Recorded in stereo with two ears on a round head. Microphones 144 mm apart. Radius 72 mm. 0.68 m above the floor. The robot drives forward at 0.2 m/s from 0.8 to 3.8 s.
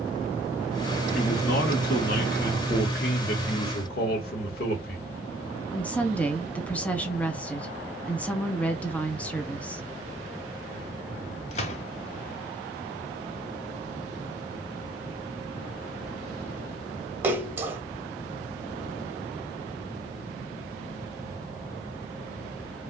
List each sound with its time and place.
1.1 s a man speaking: 60° left (ahead or behind), 2.0 m; by 5.1 s 65° left (ahead or behind), 1.9 m
5.7 s a woman speaking: 10° left (ahead or behind), 0.7 m
11.5 s a gunshot: 45° left (ahead or behind), 0.8 m
17.2 s a splash: 10° right (ahead or behind), 0.9 m